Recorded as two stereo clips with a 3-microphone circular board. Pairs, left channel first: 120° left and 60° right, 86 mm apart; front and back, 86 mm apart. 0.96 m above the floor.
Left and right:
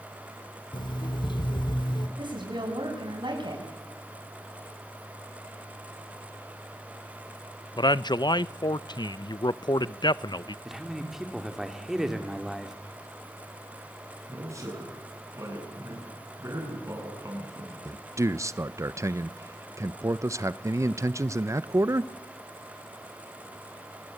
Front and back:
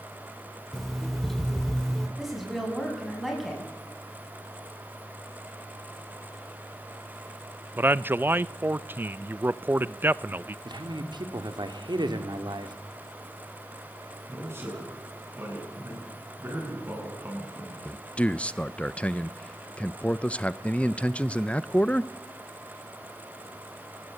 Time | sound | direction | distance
0.7 | an alarm clock | 85° left | 1.9 m
2.2 | a woman speaking | 90° right | 6.5 m
7.8 | a man speaking | 120° left | 0.5 m
10.7 | a man speaking | 145° right | 2.5 m
14.3 | a man speaking | 115° right | 8.5 m
17.9 | a man speaking | 70° right | 0.6 m